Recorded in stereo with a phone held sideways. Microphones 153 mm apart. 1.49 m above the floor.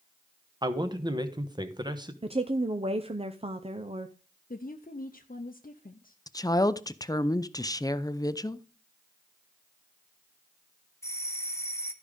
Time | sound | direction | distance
0.6 | a man speaking | 25° right (ahead or behind) | 1.1 m
2.2 | a woman speaking | 40° right (ahead or behind) | 0.5 m
4.5 | a woman speaking | 70° left (ahead or behind) | 0.7 m
6.3 | a woman speaking | 25° left (ahead or behind) | 0.5 m
11.0 | a doorbell | 20° left (ahead or behind) | 0.9 m